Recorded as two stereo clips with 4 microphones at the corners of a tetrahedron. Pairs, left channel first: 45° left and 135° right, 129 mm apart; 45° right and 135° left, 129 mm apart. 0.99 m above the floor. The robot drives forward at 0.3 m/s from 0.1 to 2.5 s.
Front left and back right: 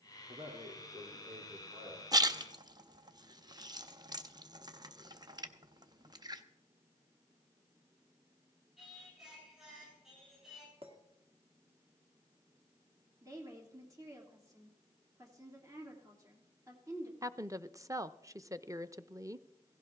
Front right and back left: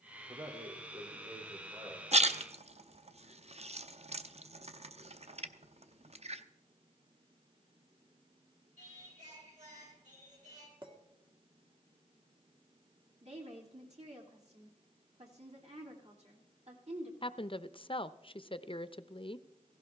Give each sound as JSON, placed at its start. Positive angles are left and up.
{"t": 0.3, "sound": "a man speaking", "azimuth_deg": 180, "distance_m": 2.5}
{"t": 2.1, "sound": "a splash", "azimuth_deg": 165, "distance_m": 0.7}
{"t": 8.8, "sound": "singing", "azimuth_deg": 140, "distance_m": 7.5}
{"t": 10.8, "sound": "a clink", "azimuth_deg": -175, "distance_m": 1.8}
{"t": 13.2, "sound": "a woman speaking", "azimuth_deg": 160, "distance_m": 3.0}
{"t": 17.2, "sound": "a woman speaking", "azimuth_deg": -75, "distance_m": 0.6}